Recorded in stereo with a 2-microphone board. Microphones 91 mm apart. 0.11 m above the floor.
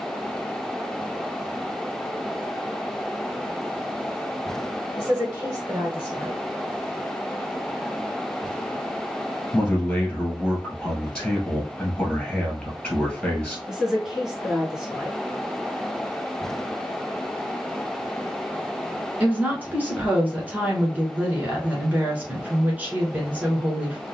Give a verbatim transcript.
This is a Kestrad. Mother laid her work upon the table and put her hand up to her face. This is a Kestrad. It was not to be supposed that time would give Lydia that embarrassment from which she had been so wholly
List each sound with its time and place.
5.0 s a woman speaking: 25° right (ahead or behind), 1.3 m
9.5 s a man speaking: 10° left (ahead or behind), 1.9 m
13.7 s a woman speaking: 5° right (ahead or behind), 1.6 m
19.2 s a woman speaking: 20° right (ahead or behind), 1.4 m